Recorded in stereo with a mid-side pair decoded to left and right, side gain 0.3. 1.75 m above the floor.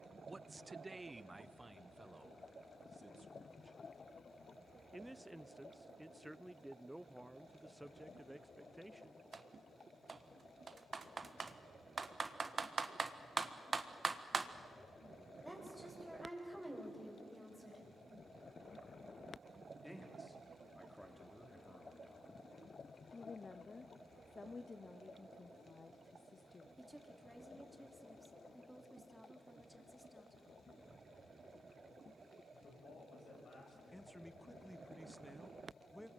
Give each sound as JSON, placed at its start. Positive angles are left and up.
{"t": 0.3, "sound": "a man speaking", "azimuth_deg": -30, "distance_m": 0.6}
{"t": 4.9, "sound": "a man speaking", "azimuth_deg": -10, "distance_m": 0.9}
{"t": 9.3, "sound": "typing on a keyboard", "azimuth_deg": -45, "distance_m": 1.4}
{"t": 15.4, "sound": "a woman speaking", "azimuth_deg": -5, "distance_m": 7.5}
{"t": 19.8, "sound": "a man speaking", "azimuth_deg": 5, "distance_m": 5.0}
{"t": 23.1, "sound": "a woman speaking", "azimuth_deg": 40, "distance_m": 0.9}
{"t": 26.8, "sound": "a woman speaking", "azimuth_deg": -5, "distance_m": 3.5}
{"t": 32.5, "sound": "a man speaking", "azimuth_deg": 70, "distance_m": 9.0}
{"t": 33.9, "sound": "a man speaking", "azimuth_deg": 5, "distance_m": 1.5}